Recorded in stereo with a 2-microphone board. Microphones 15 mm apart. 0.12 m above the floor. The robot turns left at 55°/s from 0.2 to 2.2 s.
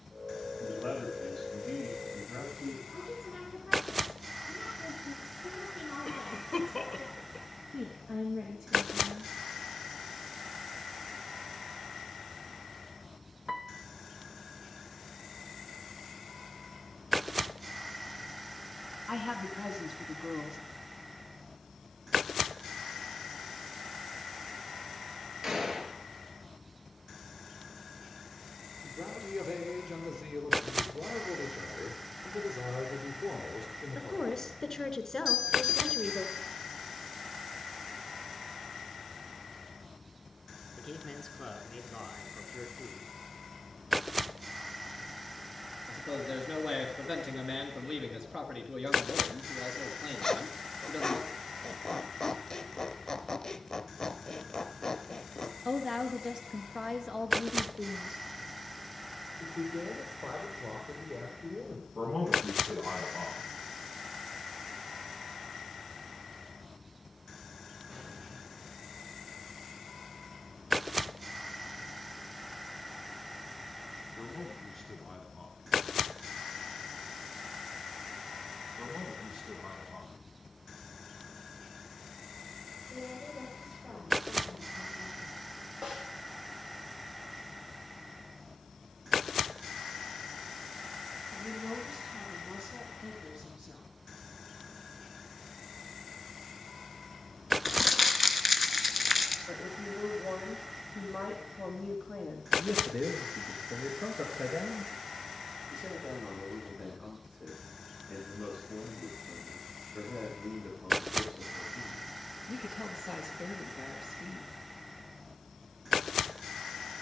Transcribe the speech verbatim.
In laboratories, indeed, the graphene. I just met a friend. I'm not going to be smoking all day. Please, I'm ready to go now. I have the presents for the girls. The gravity of age and the zeal of youth rivaled each other, and the desire to be foremost in the Of party. course, the church itself is centuries old. The Cavemen's Club made law and procured food. I suppose there's no way of preventing a man from leaving his property to a young woman who has no claim on him, who doesn't... O thou who dost comprise all beauty's boons. It began at five o'clock in the afternoon. For a moment we stood eye to eye. For a moment we stood eye to eye. For a moment we stood eye to eye. The letter thus described was sent by postal. Have you noticed how the muscle anchors himself? But if he were warned, he might form new plans. Yes, it is, if you just turn your trunk upside down. She sat down on the little bed opposite, and her most languid pose, her head leaned upon the tips of her fingers. We could tell the size fairly by our speed.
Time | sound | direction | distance
0.6 | a man speaking | 45° left | 7.5 m
2.9 | a woman speaking | 25° right (ahead or behind) | 6 m
6.0 | a cough | 10° left (ahead or behind) | 1.0 m
7.7 | a woman speaking | 50° right (ahead or behind) | 2.5 m
13.5 | a piano | 25° right (ahead or behind) | 0.5 m
19.1 | a woman speaking | 30° right (ahead or behind) | 1.3 m
25.4 | a gunshot | 35° right (ahead or behind) | 1.2 m
28.8 | a man speaking | 35° right (ahead or behind) | 2.5 m
34.0 | a woman speaking | 25° left (ahead or behind) | 1.2 m
35.2 | a doorbell | 30° right (ahead or behind) | 6 m
40.8 | a man speaking | 15° left (ahead or behind) | 1.3 m
45.9 | a man speaking | 40° right (ahead or behind) | 2 m
50.2 | a zipper | 30° left (ahead or behind) | 0.7 m
55.6 | a woman speaking | 45° right (ahead or behind) | 1.7 m
59.4 | a man speaking | 30° right (ahead or behind) | 2.5 m
62.0 | a man speaking | 65° right (ahead or behind) | 9 m
67.9 | an explosion | 70° right (ahead or behind) | 8.5 m
74.2 | a man speaking | centre (ahead or behind) | 1.8 m
78.8 | a man speaking | 50° right (ahead or behind) | 3.5 m
82.9 | a woman speaking | 45° right (ahead or behind) | 8 m
85.8 | a snare drum | 75° right (ahead or behind) | 6 m
91.3 | a woman speaking | 75° right (ahead or behind) | 5.5 m
97.7 | crumpling | 15° right (ahead or behind) | 1.0 m
99.5 | a woman speaking | 25° right (ahead or behind) | 4 m
102.6 | a man speaking | 50° right (ahead or behind) | 2 m
105.7 | a man speaking | 70° right (ahead or behind) | 7.5 m
112.5 | a woman speaking | 30° right (ahead or behind) | 2.5 m